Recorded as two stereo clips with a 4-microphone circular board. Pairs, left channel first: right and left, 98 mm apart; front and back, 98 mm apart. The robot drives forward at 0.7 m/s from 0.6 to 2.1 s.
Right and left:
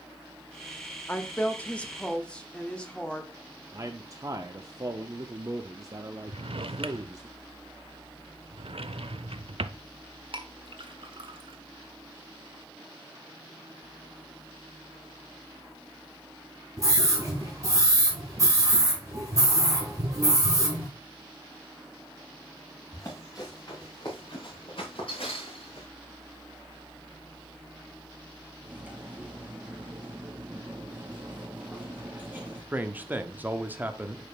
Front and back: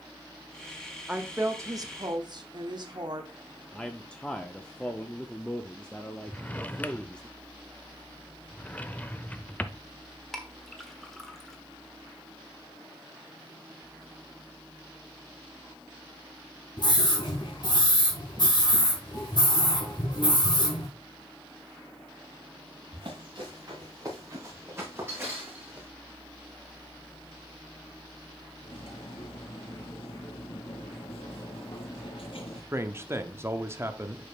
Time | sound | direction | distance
1.1 | a woman speaking | 115° right | 0.8 m
3.7 | a man speaking | 70° left | 0.8 m
6.3 | a drawer | 75° left | 0.6 m
10.3 | a clink | 85° left | 1.3 m
16.8 | a scream | 35° left | 1.8 m
22.9 | running footsteps | 150° right | 3.5 m
28.6 | cutlery clinking | 20° left | 3.5 m
32.7 | a man speaking | 145° left | 0.9 m